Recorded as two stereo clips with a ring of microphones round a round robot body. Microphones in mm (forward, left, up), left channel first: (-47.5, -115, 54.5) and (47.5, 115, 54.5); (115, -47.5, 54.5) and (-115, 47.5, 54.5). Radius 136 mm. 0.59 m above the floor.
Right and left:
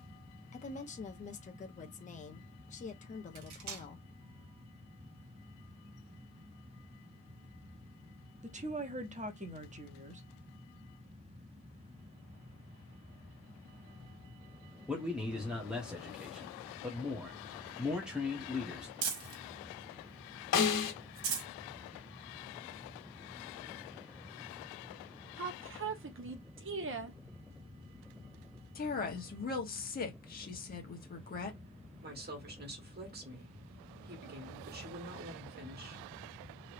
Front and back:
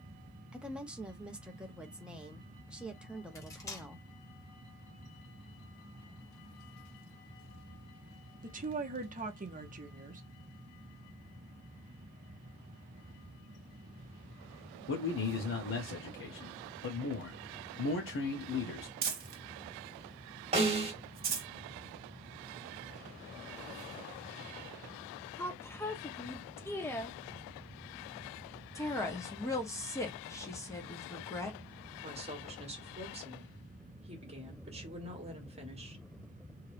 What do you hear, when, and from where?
0.5 s a woman speaking: 120° right, 0.7 m
3.4 s cutlery clinking: 55° left, 0.9 m
8.4 s a woman speaking: 115° left, 0.9 m
14.9 s a man speaking: 20° right, 1.1 m
19.0 s crumpling: 100° left, 0.8 m
20.5 s a snare drum: 135° right, 1.4 m
25.4 s a woman speaking: 55° left, 0.8 m
28.8 s a woman speaking: 95° right, 1.3 m
32.0 s a woman speaking: 100° left, 1.5 m